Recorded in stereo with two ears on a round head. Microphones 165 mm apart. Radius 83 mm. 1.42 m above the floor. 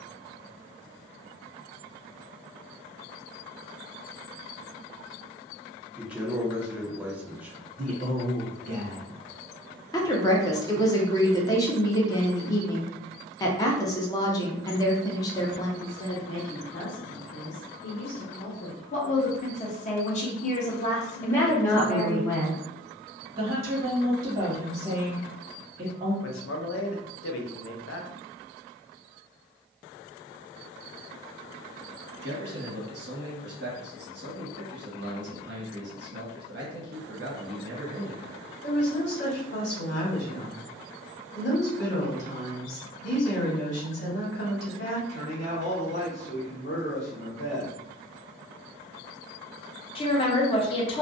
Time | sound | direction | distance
6.0 | a man speaking | 5° right (ahead or behind) | 0.6 m
7.8 | a man speaking | 45° right (ahead or behind) | 0.6 m
9.9 | a woman speaking | 20° left (ahead or behind) | 0.6 m
15.8 | a woman speaking | 55° left (ahead or behind) | 0.8 m
18.9 | a woman speaking | 40° left (ahead or behind) | 0.6 m
21.2 | a woman speaking | 15° left (ahead or behind) | 0.6 m
23.3 | a woman speaking | 35° right (ahead or behind) | 1.2 m
26.2 | a man speaking | 75° left (ahead or behind) | 0.5 m
32.2 | a man speaking | 60° right (ahead or behind) | 1.3 m
38.6 | a woman speaking | 65° left (ahead or behind) | 1.1 m
45.1 | a man speaking | 55° left (ahead or behind) | 1.0 m
50.0 | a woman speaking | 30° left (ahead or behind) | 0.6 m